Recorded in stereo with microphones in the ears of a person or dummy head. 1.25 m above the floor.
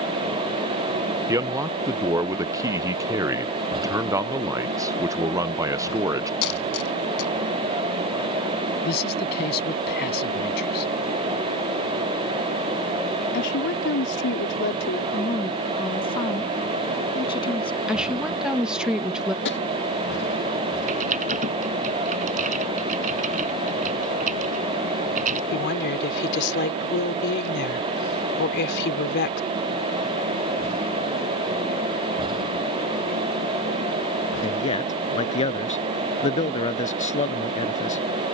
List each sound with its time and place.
1.3 s a man speaking: 15° right (ahead or behind)
6.4 s a dropped coin: 50° left (ahead or behind)
8.8 s a man speaking: 55° left (ahead or behind)
13.3 s a woman speaking: 60° left (ahead or behind)
15.1 s a woman speaking: 25° left (ahead or behind)
17.9 s a woman speaking: 5° right (ahead or behind)
19.4 s tapping: 55° left (ahead or behind)
20.9 s typing on a keyboard: 45° right (ahead or behind)
25.5 s a woman speaking: 60° left (ahead or behind)
34.4 s a man speaking: 35° left (ahead or behind)